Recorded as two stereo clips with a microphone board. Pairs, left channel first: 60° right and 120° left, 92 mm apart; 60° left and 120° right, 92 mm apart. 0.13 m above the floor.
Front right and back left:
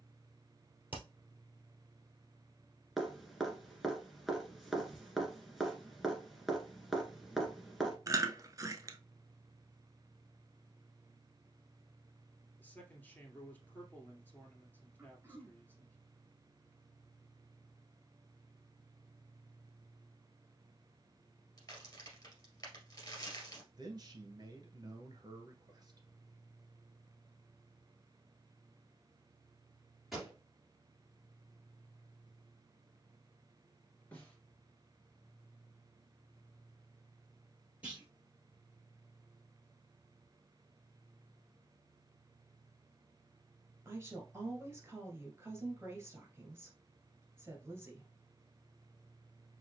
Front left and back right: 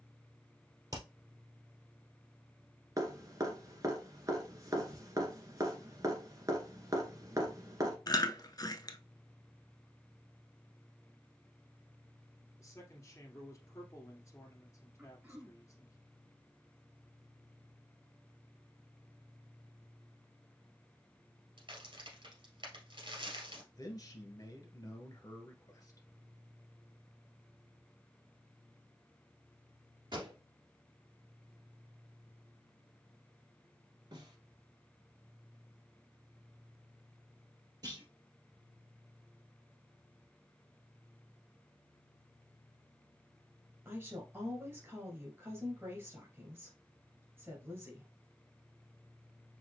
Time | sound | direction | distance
0.9 | hammering | 170° right | 1.9 m
3.0 | dripping | 150° right | 1.4 m
8.1 | chewing | 80° left | 0.6 m
12.6 | a man speaking | 10° left | 1.8 m
15.0 | throat clearing | 175° left | 1.0 m
21.6 | a crack | 110° right | 2.5 m
23.7 | a man speaking | 95° left | 1.7 m
30.1 | a pop | 150° right | 3 m
34.1 | a snare drum | 130° right | 2 m
37.8 | a clunk | 165° right | 2 m
43.9 | a woman speaking | straight behind | 2 m